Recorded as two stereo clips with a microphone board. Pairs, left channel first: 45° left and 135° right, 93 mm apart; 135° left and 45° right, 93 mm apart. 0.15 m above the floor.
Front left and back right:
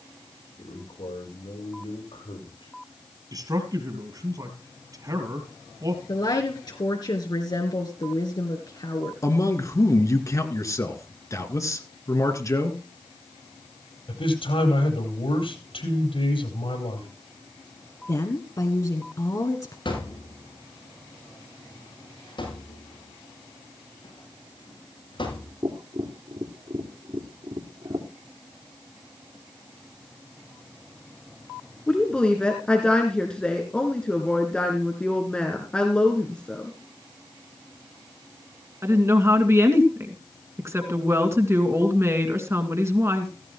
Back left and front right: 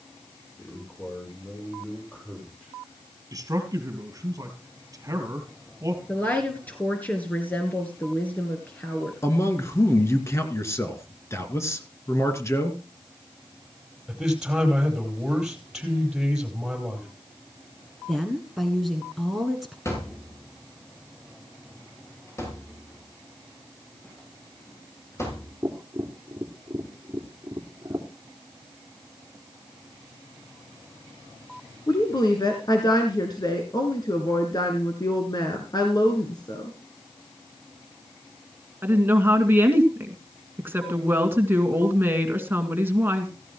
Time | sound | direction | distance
0.6 | a man speaking | 65° left | 8 m
3.3 | a man speaking | 95° right | 3 m
6.1 | a woman speaking | 65° left | 2 m
9.2 | a man speaking | 85° left | 2.5 m
14.1 | a man speaking | 40° left | 5 m
18.1 | a woman speaking | 45° left | 1.4 m
19.9 | a thud | 75° left | 9 m
25.6 | tapping | 110° right | 3 m
31.9 | a woman speaking | 120° left | 1.7 m
38.8 | a woman speaking | 95° right | 1.9 m